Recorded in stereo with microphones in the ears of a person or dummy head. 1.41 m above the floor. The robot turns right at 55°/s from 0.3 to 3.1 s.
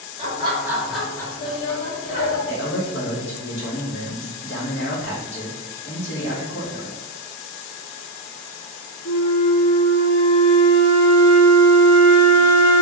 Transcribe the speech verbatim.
They overflowed to the adjoining rooms, down the narrow passages, into the outer corridors.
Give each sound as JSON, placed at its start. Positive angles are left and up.
{"t": 0.2, "sound": "laughter", "azimuth_deg": -35, "distance_m": 1.3}
{"t": 2.5, "sound": "a man speaking", "azimuth_deg": 65, "distance_m": 1.3}
{"t": 9.1, "sound": "a flute", "side_deg": 65, "distance_m": 1.0}